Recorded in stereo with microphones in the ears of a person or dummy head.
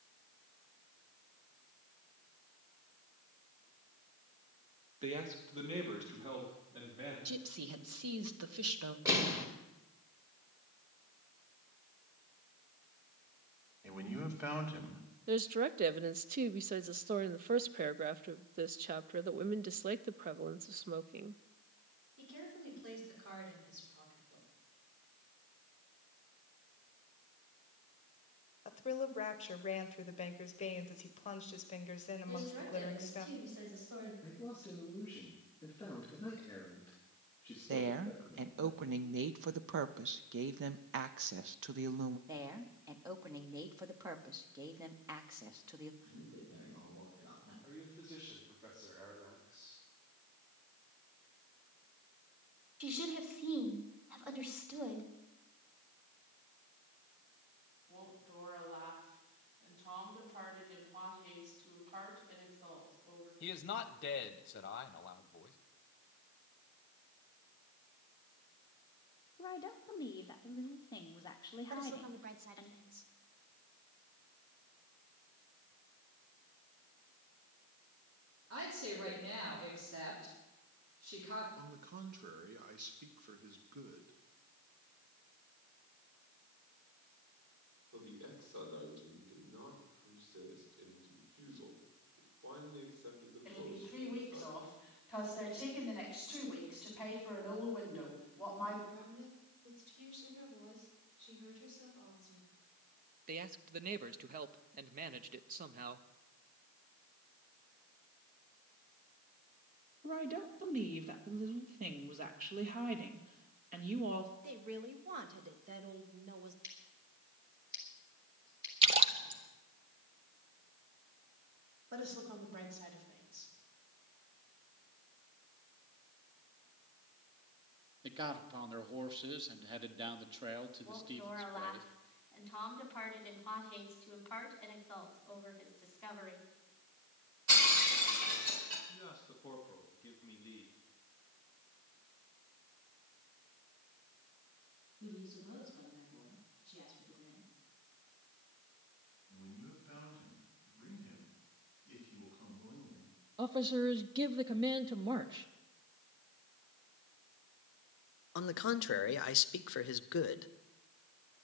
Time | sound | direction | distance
5.0 | a man speaking | 30° right (ahead or behind) | 1.2 m
7.2 | a woman speaking | 80° right | 1.4 m
9.1 | an explosion | 15° right (ahead or behind) | 1.9 m
13.8 | a man speaking | 10° right (ahead or behind) | 2 m
15.3 | a woman speaking | 45° right (ahead or behind) | 0.5 m
22.2 | a woman speaking | 65° right (ahead or behind) | 6 m
28.6 | a woman speaking | 35° left (ahead or behind) | 1.0 m
32.3 | a woman speaking | 75° right (ahead or behind) | 7 m
34.2 | a man speaking | 15° left (ahead or behind) | 3.5 m
37.7 | a woman speaking | 60° right (ahead or behind) | 0.6 m
42.3 | a woman speaking | 15° right (ahead or behind) | 0.9 m
46.0 | a man speaking | 70° right (ahead or behind) | 7 m
47.6 | a man speaking | 20° right (ahead or behind) | 3 m
52.8 | a woman speaking | 5° right (ahead or behind) | 2.5 m
57.9 | a woman speaking | 45° right (ahead or behind) | 9.5 m
63.4 | a man speaking | 40° left (ahead or behind) | 0.9 m
69.4 | a woman speaking | 20° left (ahead or behind) | 0.8 m
71.7 | a woman speaking | 60° right (ahead or behind) | 1.4 m
78.5 | a woman speaking | 75° right (ahead or behind) | 3.5 m
81.6 | a man speaking | 45° right (ahead or behind) | 1.1 m
87.9 | a man speaking | 90° right | 6.5 m
93.5 | a woman speaking | centre (ahead or behind) | 6 m
98.9 | a woman speaking | 55° right (ahead or behind) | 6 m
103.3 | a man speaking | 45° right (ahead or behind) | 0.8 m
110.0 | a woman speaking | 45° right (ahead or behind) | 1.8 m
114.4 | a woman speaking | 45° right (ahead or behind) | 1.4 m
116.6 | scissors | 20° right (ahead or behind) | 1.8 m
118.8 | a splash | 30° right (ahead or behind) | 0.8 m
121.9 | a woman speaking | 50° right (ahead or behind) | 3.5 m
128.0 | a man speaking | 20° right (ahead or behind) | 1.1 m
130.8 | a woman speaking | 10° left (ahead or behind) | 4 m
137.5 | breaking glass | 75° right (ahead or behind) | 3.5 m
138.9 | a man speaking | 20° left (ahead or behind) | 2 m
145.0 | a woman speaking | 75° right (ahead or behind) | 9.5 m
149.3 | a man speaking | 70° right (ahead or behind) | 7.5 m
153.4 | a man speaking | 25° right (ahead or behind) | 0.7 m
158.3 | a man speaking | 65° left (ahead or behind) | 0.6 m